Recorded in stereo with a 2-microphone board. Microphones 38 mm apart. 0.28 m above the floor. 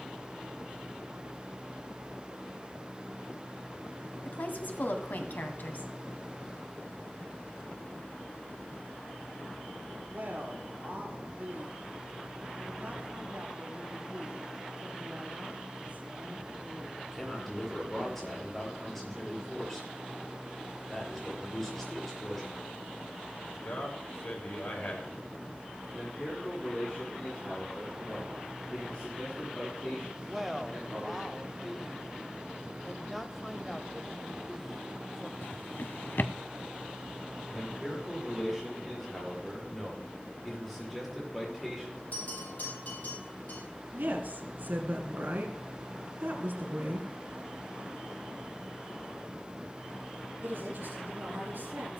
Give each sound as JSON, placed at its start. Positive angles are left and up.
{"t": 4.2, "sound": "a woman speaking", "side_deg": 55, "distance_m": 2.0}
{"t": 10.1, "sound": "a woman speaking", "side_deg": -50, "distance_m": 5.0}
{"t": 17.0, "sound": "a man speaking", "side_deg": 5, "distance_m": 7.0}
{"t": 23.6, "sound": "a man speaking", "side_deg": 65, "distance_m": 6.5}
{"t": 25.9, "sound": "a man speaking", "side_deg": 20, "distance_m": 8.0}
{"t": 30.3, "sound": "a woman speaking", "side_deg": 0, "distance_m": 1.0}
{"t": 35.4, "sound": "a drawer", "side_deg": 65, "distance_m": 0.6}
{"t": 37.5, "sound": "a man speaking", "side_deg": 0, "distance_m": 7.5}
{"t": 42.1, "sound": "a bell", "side_deg": 40, "distance_m": 8.5}
{"t": 43.9, "sound": "a woman speaking", "side_deg": -60, "distance_m": 3.0}
{"t": 50.4, "sound": "a woman speaking", "side_deg": -65, "distance_m": 6.0}